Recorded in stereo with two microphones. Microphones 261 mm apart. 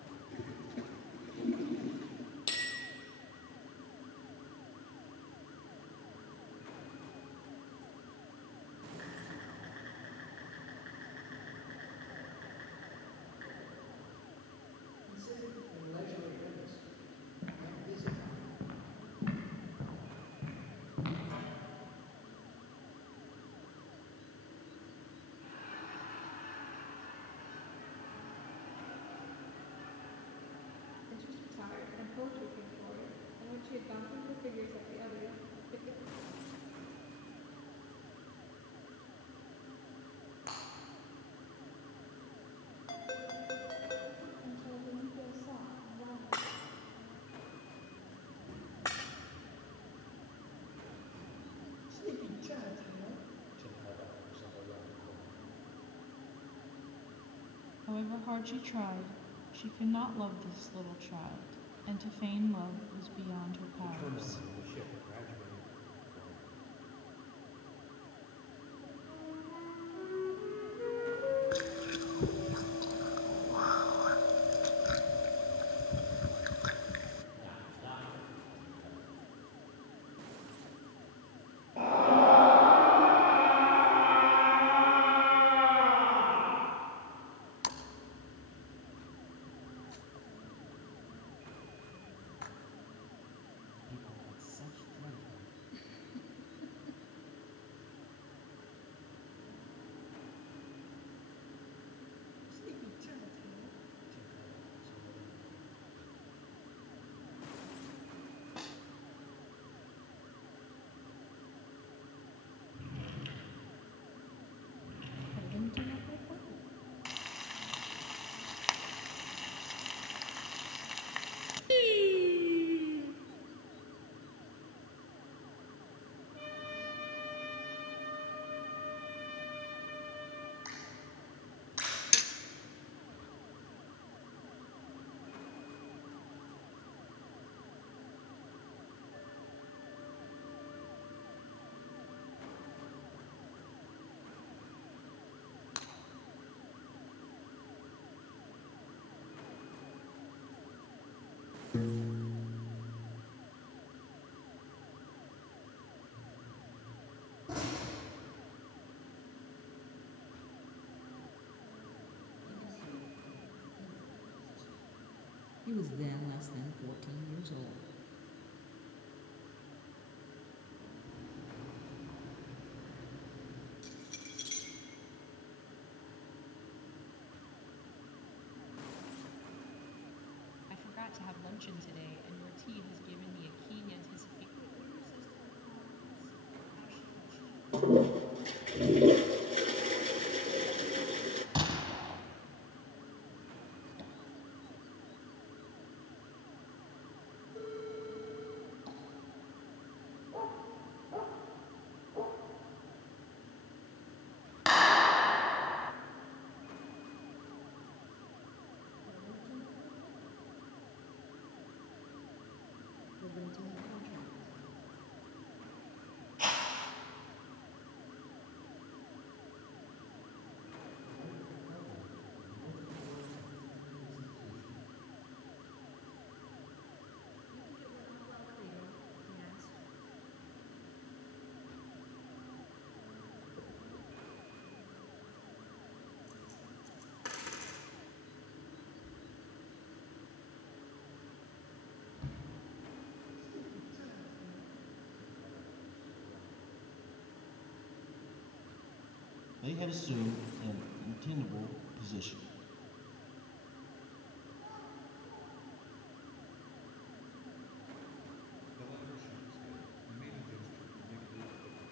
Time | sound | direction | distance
0.3 | a toilet flushing | 45° left (ahead or behind) | 3 m
2.5 | a bell | 85° left | 1.8 m
8.9 | typing on a keyboard | 65° right (ahead or behind) | 7.5 m
15.1 | a man speaking | 60° right (ahead or behind) | 6.5 m
17.4 | footsteps | 45° right (ahead or behind) | 3.5 m
21.3 | a snare drum | 80° right | 9 m
25.4 | laughter | 35° left (ahead or behind) | 2 m
31.1 | a woman speaking | 45° right (ahead or behind) | 6.5 m
35.9 | a cowbell | 30° right (ahead or behind) | 0.7 m
40.5 | breaking glass | 40° right (ahead or behind) | 7 m
42.9 | a ringtone | 15° left (ahead or behind) | 1.4 m
44.2 | a woman speaking | 15° left (ahead or behind) | 5 m
46.3 | breaking glass | 10° left (ahead or behind) | 2.5 m
48.2 | a child speaking | 75° right (ahead or behind) | 4 m
51.9 | a man speaking | 25° right (ahead or behind) | 5.5 m
57.9 | a woman speaking | 25° right (ahead or behind) | 1.1 m
63.8 | a man speaking | 10° right (ahead or behind) | 3.5 m
68.8 | a flute | 5° left (ahead or behind) | 5.5 m
71.5 | chewing | 55° left (ahead or behind) | 0.5 m
77.3 | a man speaking | 30° right (ahead or behind) | 7 m
81.8 | a scream | 35° right (ahead or behind) | 4 m
87.6 | a splash | 45° left (ahead or behind) | 0.9 m
93.8 | a man speaking | 20° right (ahead or behind) | 1.2 m
95.7 | a giggle | 65° left (ahead or behind) | 1.9 m
102.5 | a man speaking | 35° right (ahead or behind) | 2 m
108.6 | a snare drum | centre (ahead or behind) | 1.1 m
112.7 | a drawer | 75° right (ahead or behind) | 2.5 m
115.3 | a woman speaking | 25° left (ahead or behind) | 1.8 m
117.0 | frying | centre (ahead or behind) | 0.5 m
121.7 | singing | 65° right (ahead or behind) | 0.7 m
126.3 | a trumpet | 25° right (ahead or behind) | 4 m
130.7 | a camera shutter | 10° right (ahead or behind) | 9.5 m
132.1 | hammering | 40° left (ahead or behind) | 0.7 m
139.1 | a flute | 55° left (ahead or behind) | 2 m
145.8 | breaking glass | 55° left (ahead or behind) | 1.1 m
151.7 | a piano | 10° left (ahead or behind) | 0.6 m
156.1 | a pop | 15° right (ahead or behind) | 9.5 m
162.4 | a man speaking | 60° left (ahead or behind) | 3.5 m
165.7 | a woman speaking | 40° right (ahead or behind) | 1.6 m
171.0 | boiling | centre (ahead or behind) | 7 m
173.8 | keys jangling | 70° left (ahead or behind) | 2.5 m
180.7 | a woman speaking | 30° left (ahead or behind) | 1.2 m
184.6 | a woman speaking | 75° left (ahead or behind) | 4 m
187.7 | a toilet flushing | 30° right (ahead or behind) | 0.9 m
191.6 | a gunshot | 20° right (ahead or behind) | 1.3 m
194.0 | tapping | 40° right (ahead or behind) | 2 m
197.6 | a phone ringing | 15° left (ahead or behind) | 5 m
198.9 | tapping | 45° right (ahead or behind) | 6.5 m
200.3 | a dog barking | 15° right (ahead or behind) | 4 m
204.7 | a clap | centre (ahead or behind) | 1.1 m
209.1 | a woman speaking | 60° right (ahead or behind) | 5 m
213.2 | a woman speaking | 60° left (ahead or behind) | 3.5 m
216.4 | a whoosh | 30° right (ahead or behind) | 2.0 m
221.0 | a man speaking | 80° right | 8 m
227.5 | a woman speaking | 40° left (ahead or behind) | 2.5 m
233.6 | a dropped coin | 60° left (ahead or behind) | 3.5 m
239.0 | a thud | 80° right | 4.5 m
243.4 | a man speaking | 55° right (ahead or behind) | 7.5 m
249.6 | a man speaking | 25° right (ahead or behind) | 1.3 m
254.5 | a child speaking | 50° right (ahead or behind) | 6 m
258.8 | a man speaking | 45° right (ahead or behind) | 4 m